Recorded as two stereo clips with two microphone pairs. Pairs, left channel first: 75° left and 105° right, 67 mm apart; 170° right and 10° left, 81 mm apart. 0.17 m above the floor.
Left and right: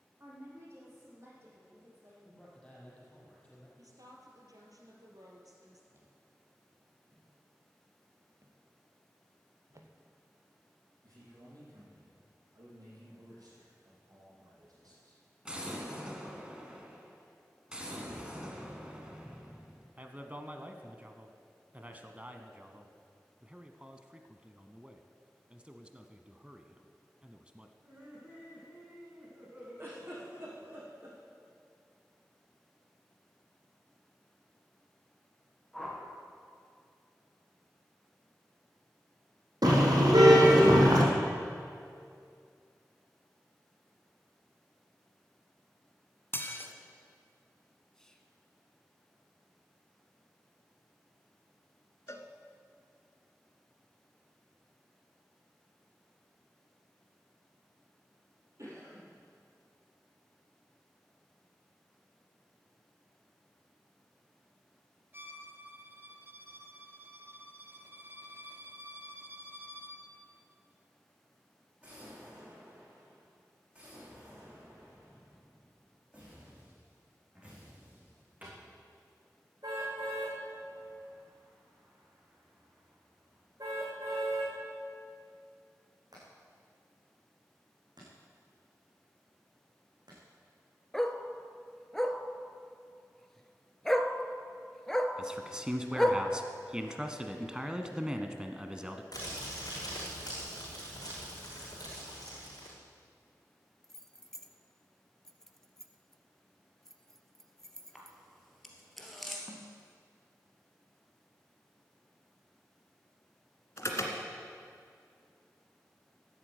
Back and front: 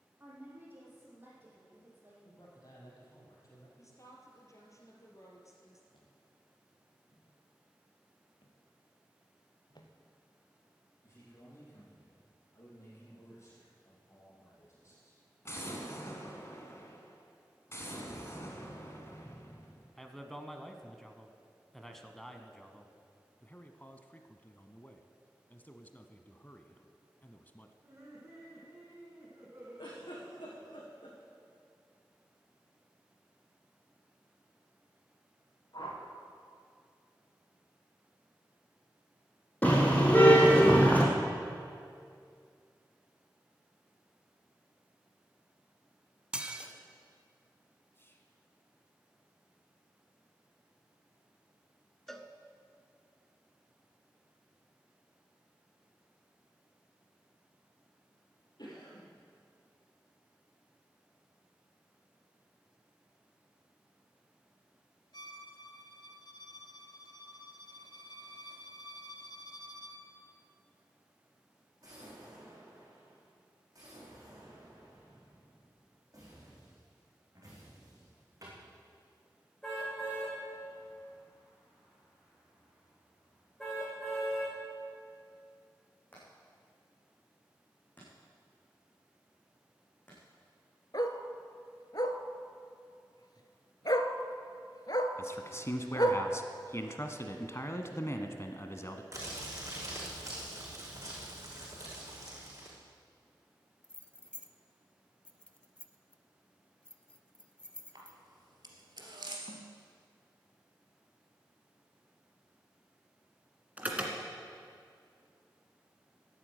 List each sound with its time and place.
0.2 s a woman speaking: 55° right, 6 m
2.2 s a man speaking: 150° left, 5.5 m
3.8 s a woman speaking: 125° right, 3.5 m
5.9 s footsteps: 155° right, 4 m; by 10.0 s 140° right, 2.5 m
11.0 s a man speaking: 120° right, 7.5 m
15.4 s an explosion: 170° right, 1.9 m
20.0 s a man speaking: 90° right, 1.2 m
23.4 s a man speaking: 145° right, 1.0 m
27.8 s laughter: 35° right, 8 m
29.8 s a giggle: 160° right, 5.5 m
35.7 s a whoosh: 165° left, 5 m
39.6 s a car horn: 100° right, 3 m
46.3 s dishes clattering: 75° left, 1.0 m
47.9 s whispering: 150° left, 1.6 m
52.1 s a cowbell: 105° left, 1.0 m
58.6 s a cough: 140° right, 5 m
65.1 s a violin: 155° right, 1.3 m
71.8 s an explosion: 35° right, 6.5 m
77.3 s a cupboard door: 35° right, 4.5 m
79.6 s a car horn: 90° right, 8 m
86.1 s hammering: 100° right, 7.5 m
90.9 s a dog barking: 160° left, 0.9 m
95.2 s a man speaking: 170° right, 1.2 m
99.1 s crumpling: 55° left, 5.5 m
103.8 s keys jangling: 150° left, 0.7 m
108.0 s a camera shutter: 10° right, 2.5 m
109.5 s a snare drum: 155° right, 1.9 m
113.8 s an alarm: 75° left, 1.8 m